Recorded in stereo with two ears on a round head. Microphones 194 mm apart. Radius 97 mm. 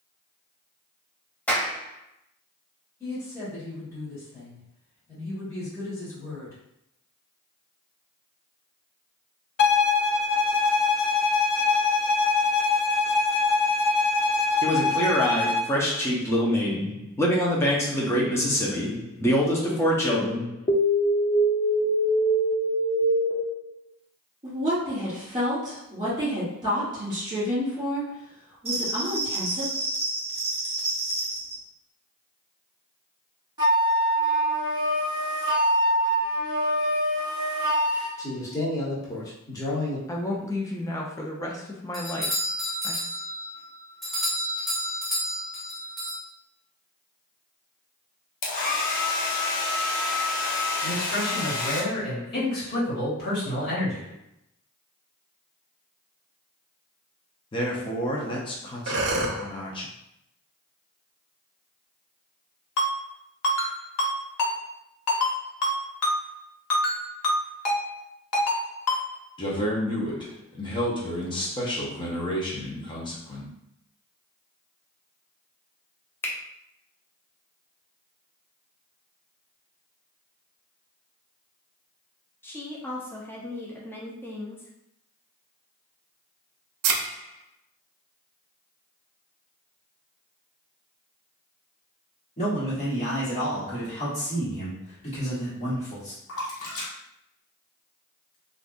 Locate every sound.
1.5 s a clap: 10° left (ahead or behind), 1.2 m
3.0 s a woman speaking: 15° left (ahead or behind), 1.4 m
9.6 s a violin: 50° left (ahead or behind), 0.6 m
14.6 s a man speaking: 15° left (ahead or behind), 0.8 m
20.7 s an alarm: 25° left (ahead or behind), 0.8 m
24.4 s a woman speaking: 20° right (ahead or behind), 2.0 m
28.6 s a bell: 30° right (ahead or behind), 0.7 m
33.6 s a flute: 20° right (ahead or behind), 1.9 m
38.2 s a man speaking: 15° left (ahead or behind), 1.0 m
40.1 s a woman speaking: 15° left (ahead or behind), 0.5 m
41.9 s a doorbell: centre (ahead or behind), 1.1 m
48.4 s a hair dryer: 40° left (ahead or behind), 0.8 m
50.8 s a man speaking: 50° left (ahead or behind), 1.8 m
57.5 s a man speaking: 25° left (ahead or behind), 0.6 m
58.9 s breathing: 55° right (ahead or behind), 0.6 m
62.8 s a ringtone: 85° left, 1.1 m
69.4 s a man speaking: 20° left (ahead or behind), 0.8 m
76.2 s a finger snap: 10° left (ahead or behind), 0.5 m
82.4 s a woman speaking: 10° left (ahead or behind), 0.7 m
86.8 s a thud: 80° right, 0.6 m
92.4 s a man speaking: 35° left (ahead or behind), 1.8 m
96.3 s a splash: 70° left (ahead or behind), 1.2 m